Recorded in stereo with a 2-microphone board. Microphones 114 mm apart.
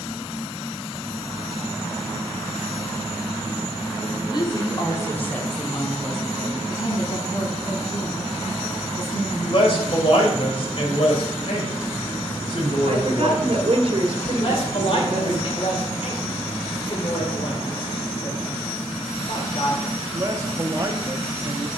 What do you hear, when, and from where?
4.2 s a woman speaking: 45° left (ahead or behind), 1.6 m; by 6.6 s 5° right (ahead or behind), 2.5 m
6.7 s a woman speaking: 75° left (ahead or behind), 5.5 m
9.5 s a man speaking: 55° left (ahead or behind), 2.5 m
12.9 s a woman speaking: 55° right (ahead or behind), 2 m
14.4 s a man speaking: 60° left (ahead or behind), 2.5 m
20.1 s a man speaking: 30° right (ahead or behind), 0.8 m